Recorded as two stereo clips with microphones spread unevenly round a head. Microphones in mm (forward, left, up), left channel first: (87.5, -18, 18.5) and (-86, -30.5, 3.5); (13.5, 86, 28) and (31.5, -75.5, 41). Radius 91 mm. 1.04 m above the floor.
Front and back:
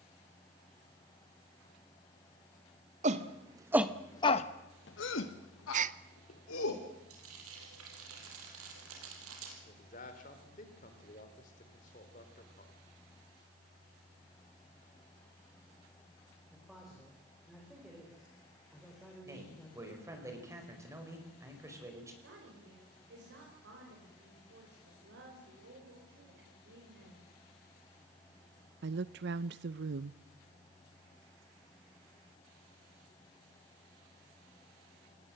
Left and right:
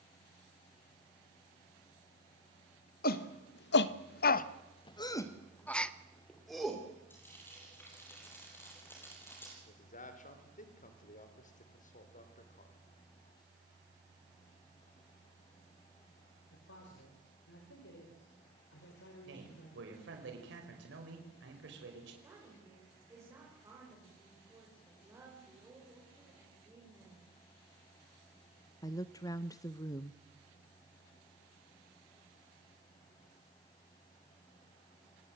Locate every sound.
3.0 s a shout: 130° left, 1.5 m; by 6.7 s 5° left, 3 m
5.7 s a gasp: 175° left, 0.6 m
7.1 s frying: 175° left, 5 m
9.7 s a man speaking: 55° left, 3.5 m
16.5 s a man speaking: 95° left, 5 m
19.2 s a man speaking: 100° right, 5 m
22.2 s a woman speaking: 160° right, 5.5 m
28.8 s a woman speaking: 165° left, 0.6 m